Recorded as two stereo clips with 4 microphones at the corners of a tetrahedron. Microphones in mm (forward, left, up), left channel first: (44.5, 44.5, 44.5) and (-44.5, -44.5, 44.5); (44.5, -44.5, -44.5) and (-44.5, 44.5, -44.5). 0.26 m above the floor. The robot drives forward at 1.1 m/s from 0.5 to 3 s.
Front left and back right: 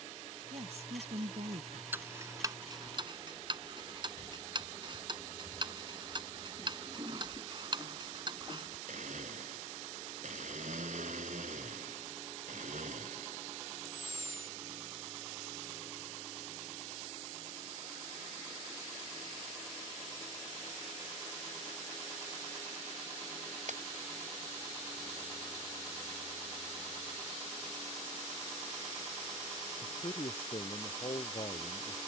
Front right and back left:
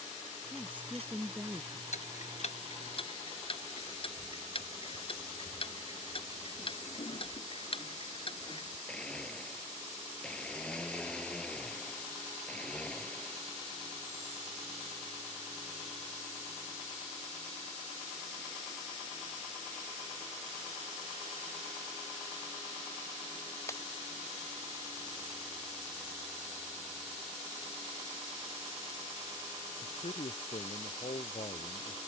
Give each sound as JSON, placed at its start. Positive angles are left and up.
{"t": 0.5, "sound": "a woman speaking", "azimuth_deg": -145}
{"t": 1.9, "sound": "ticking", "azimuth_deg": -60}
{"t": 8.9, "sound": "a blender", "azimuth_deg": -125}
{"t": 13.8, "sound": "a camera shutter", "azimuth_deg": -45}
{"t": 23.7, "sound": "breaking glass", "azimuth_deg": -115}
{"t": 29.8, "sound": "a man speaking", "azimuth_deg": -5}